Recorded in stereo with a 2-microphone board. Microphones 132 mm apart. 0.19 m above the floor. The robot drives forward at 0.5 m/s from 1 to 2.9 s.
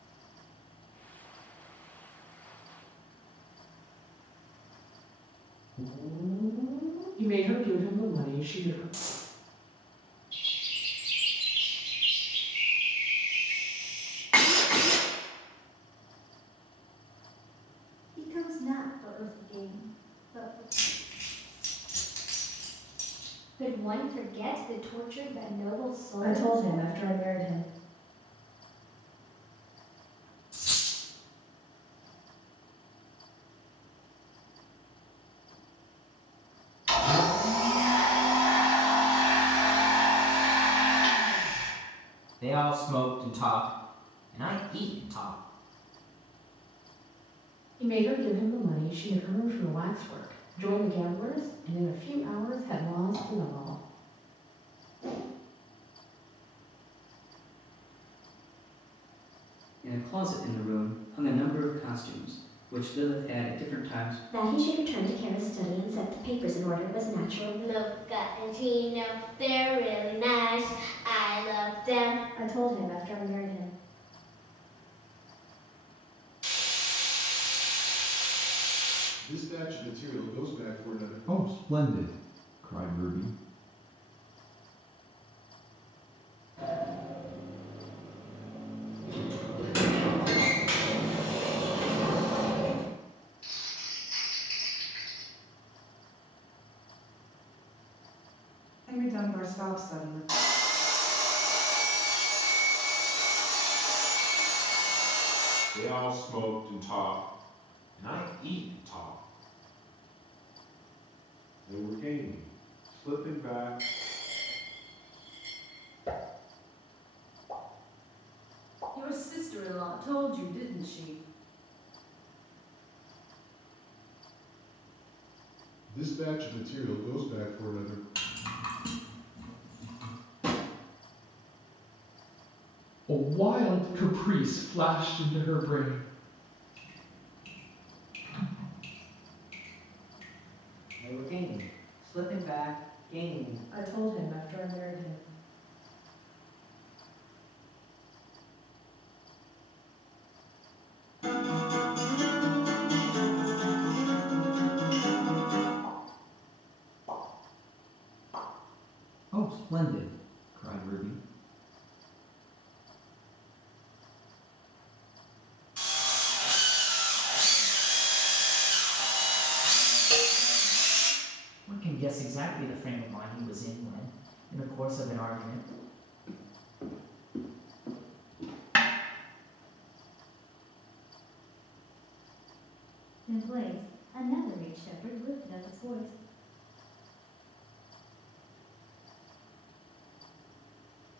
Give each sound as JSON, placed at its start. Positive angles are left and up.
{"t": 5.8, "sound": "a whoosh", "side_deg": 50, "distance_m": 1.4}
{"t": 7.2, "sound": "a woman speaking", "side_deg": -15, "distance_m": 1.1}
{"t": 8.9, "sound": "a dropped coin", "side_deg": -35, "distance_m": 0.9}
{"t": 10.3, "sound": "a bird", "side_deg": 25, "distance_m": 1.5}
{"t": 14.3, "sound": "a drill", "side_deg": 10, "distance_m": 0.5}
{"t": 18.2, "sound": "a woman speaking", "side_deg": -25, "distance_m": 1.4}
{"t": 20.7, "sound": "keys jangling", "side_deg": 25, "distance_m": 0.7}
{"t": 23.6, "sound": "a woman speaking", "side_deg": -20, "distance_m": 1.4}
{"t": 26.2, "sound": "a woman speaking", "side_deg": -20, "distance_m": 1.8}
{"t": 30.5, "sound": "a dropped coin", "side_deg": 10, "distance_m": 1.4}
{"t": 36.9, "sound": "a blender", "side_deg": -15, "distance_m": 1.8}
{"t": 42.4, "sound": "a man speaking", "side_deg": -5, "distance_m": 1.0}
{"t": 47.8, "sound": "a woman speaking", "side_deg": 20, "distance_m": 1.8}
{"t": 53.1, "sound": "tapping", "side_deg": 35, "distance_m": 1.3}
{"t": 55.0, "sound": "a whoosh", "side_deg": 25, "distance_m": 1.6}
{"t": 59.8, "sound": "a man speaking", "side_deg": 20, "distance_m": 1.7}
{"t": 64.3, "sound": "a woman speaking", "side_deg": -20, "distance_m": 1.8}
{"t": 67.6, "sound": "singing", "side_deg": -20, "distance_m": 1.6}
{"t": 72.3, "sound": "a woman speaking", "side_deg": 20, "distance_m": 1.4}
{"t": 76.4, "sound": "frying", "side_deg": -70, "distance_m": 0.5}
{"t": 79.2, "sound": "a man speaking", "side_deg": -10, "distance_m": 1.2}
{"t": 81.3, "sound": "a man speaking", "side_deg": -25, "distance_m": 1.2}
{"t": 86.6, "sound": "a sliding door", "side_deg": -15, "distance_m": 1.9}
{"t": 93.4, "sound": "crumpling", "side_deg": 15, "distance_m": 1.7}
{"t": 98.9, "sound": "a woman speaking", "side_deg": 5, "distance_m": 1.2}
{"t": 100.3, "sound": "sawing", "side_deg": -30, "distance_m": 0.8}
{"t": 105.7, "sound": "a man speaking", "side_deg": 20, "distance_m": 1.0}
{"t": 111.7, "sound": "a man speaking", "side_deg": 15, "distance_m": 1.0}
{"t": 113.8, "sound": "a dropped coin", "side_deg": -20, "distance_m": 1.4}
{"t": 116.1, "sound": "a pop", "side_deg": 50, "distance_m": 0.7}
{"t": 119.0, "sound": "a woman speaking", "side_deg": -10, "distance_m": 1.6}
{"t": 125.9, "sound": "a man speaking", "side_deg": 25, "distance_m": 1.9}
{"t": 128.2, "sound": "a rattle", "side_deg": 40, "distance_m": 0.5}
{"t": 130.4, "sound": "a drawer", "side_deg": 10, "distance_m": 0.7}
{"t": 133.1, "sound": "a woman speaking", "side_deg": 45, "distance_m": 1.5}
{"t": 136.8, "sound": "dripping", "side_deg": 55, "distance_m": 1.3}
{"t": 141.0, "sound": "a man speaking", "side_deg": -15, "distance_m": 1.2}
{"t": 143.7, "sound": "a woman speaking", "side_deg": -30, "distance_m": 1.1}
{"t": 151.2, "sound": "a guitar", "side_deg": 45, "distance_m": 1.4}
{"t": 155.8, "sound": "a pop", "side_deg": 45, "distance_m": 1.5}
{"t": 159.3, "sound": "a man speaking", "side_deg": -20, "distance_m": 1.4}
{"t": 165.8, "sound": "a drill", "side_deg": 10, "distance_m": 1.3}
{"t": 170.1, "sound": "a bell", "side_deg": -55, "distance_m": 0.6}
{"t": 171.7, "sound": "a man speaking", "side_deg": -10, "distance_m": 1.2}
{"t": 175.7, "sound": "footsteps", "side_deg": -30, "distance_m": 1.4}
{"t": 178.8, "sound": "a snare drum", "side_deg": 10, "distance_m": 0.7}
{"t": 183.3, "sound": "a woman speaking", "side_deg": 15, "distance_m": 1.0}